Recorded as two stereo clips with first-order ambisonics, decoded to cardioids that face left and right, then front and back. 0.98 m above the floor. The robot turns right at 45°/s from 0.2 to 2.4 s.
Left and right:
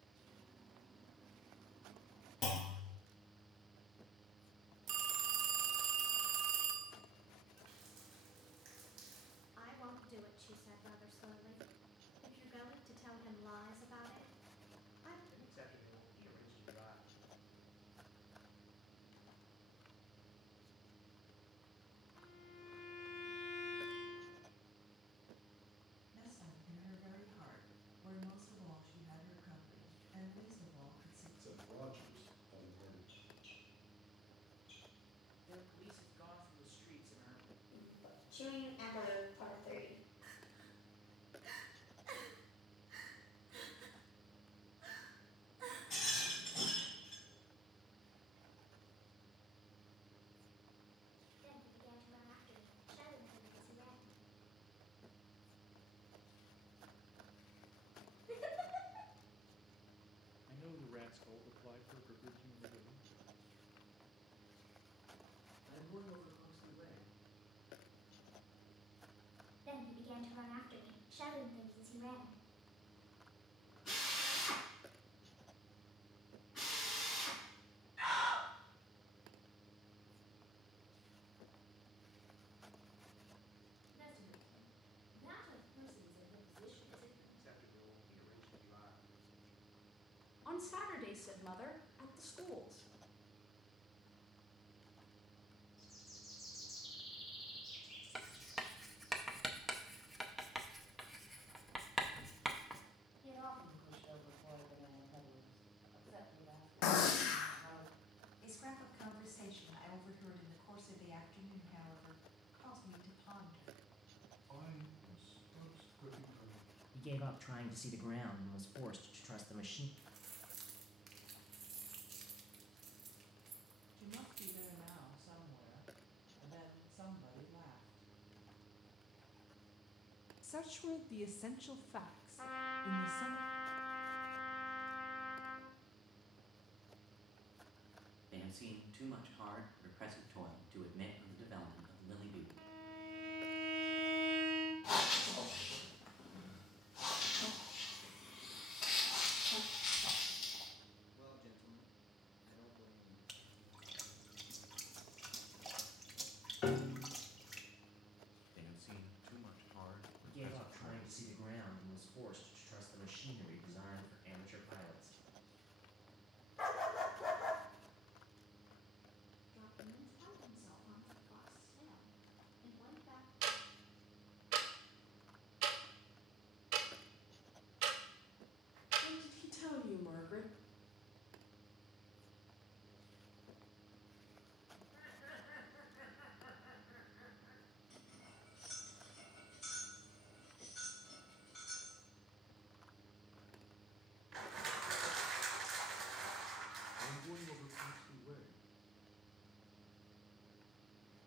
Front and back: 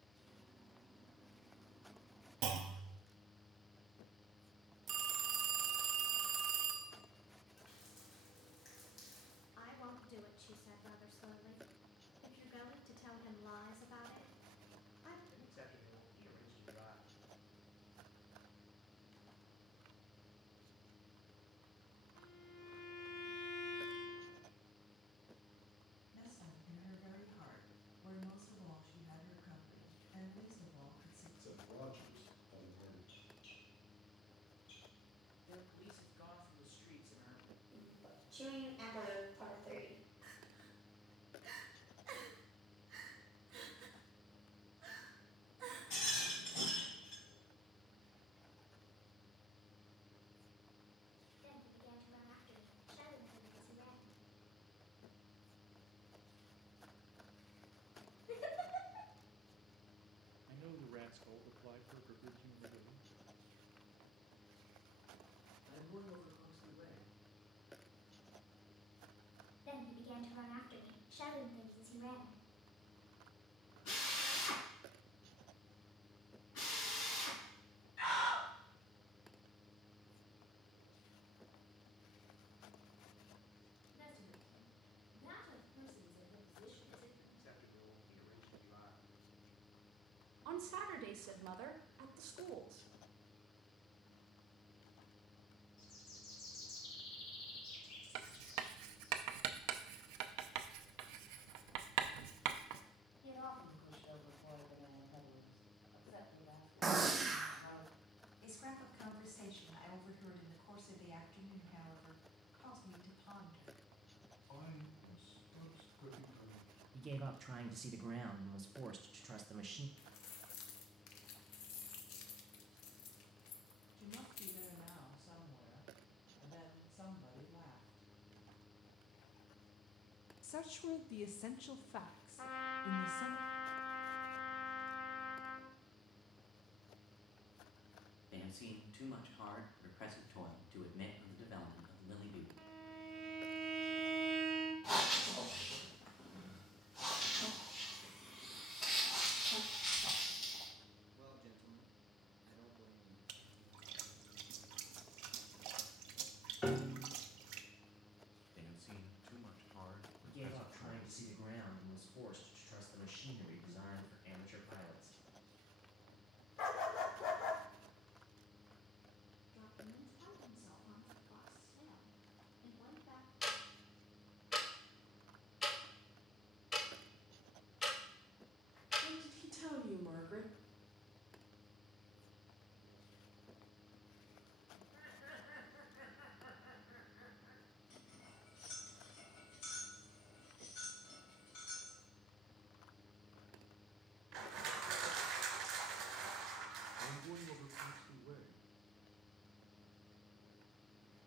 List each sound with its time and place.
2.4 s a clunk: 145° left, 1.0 m
4.9 s a phone ringing: 125° right, 0.6 m
7.6 s dripping: 60° right, 1.7 m
9.6 s a woman speaking: 10° left, 1.2 m
15.3 s a man speaking: 40° left, 1.9 m
22.1 s a violin: 30° left, 1.3 m
26.1 s a woman speaking: 15° left, 4 m
31.4 s a man speaking: 25° right, 3.5 m
33.1 s a squeak: 25° left, 2.0 m
35.5 s a man speaking: 10° right, 2 m
37.7 s chewing: 90° left, 1.6 m
40.2 s crying: 135° right, 0.8 m
45.9 s a rattle: 30° left, 3 m
51.4 s a woman speaking: 20° right, 3.5 m
58.3 s a giggle: straight ahead, 4 m
60.5 s a man speaking: 165° left, 0.7 m
65.7 s a man speaking: 15° left, 3 m
69.7 s a woman speaking: 30° right, 2.5 m
73.8 s a drill: 20° left, 4 m
78.0 s a scream: 15° left, 4 m
83.9 s a woman speaking: straight ahead, 3 m
87.2 s a man speaking: straight ahead, 1.7 m
90.5 s a woman speaking: 170° left, 1.0 m
95.8 s a bird: 10° left, 1.5 m
98.2 s writing: straight behind, 0.5 m
103.2 s a woman speaking: 10° left, 3.5 m
106.8 s a gunshot: 105° left, 0.6 m
108.4 s a woman speaking: 40° left, 2.5 m
114.5 s a man speaking: 30° right, 3 m
116.9 s a man speaking: 160° left, 0.6 m
120.0 s keys jangling: 25° right, 0.7 m
124.0 s a woman speaking: 70° right, 0.9 m
130.4 s a woman speaking: 25° left, 0.6 m
132.4 s a trumpet: 15° left, 0.7 m
138.3 s a man speaking: 30° right, 1.6 m
142.6 s a violin: 115° right, 0.6 m
144.8 s breathing: 65° left, 1.2 m
151.1 s a man speaking: 140° left, 1.3 m
153.3 s a splash: straight behind, 0.6 m
156.6 s a piano: 65° left, 0.8 m
158.6 s a man speaking: 70° left, 0.9 m
160.2 s a man speaking: 15° right, 2.5 m
166.6 s a dog barking: 20° left, 0.8 m
169.5 s a woman speaking: 25° left, 1.1 m
173.4 s ticking: 75° right, 0.7 m
179.0 s a woman speaking: 85° left, 2 m
184.8 s laughter: 15° left, 3 m
187.9 s cutlery clinking: 15° left, 3.5 m
194.3 s crushing: 150° right, 1.6 m
197.0 s a man speaking: 170° left, 1.0 m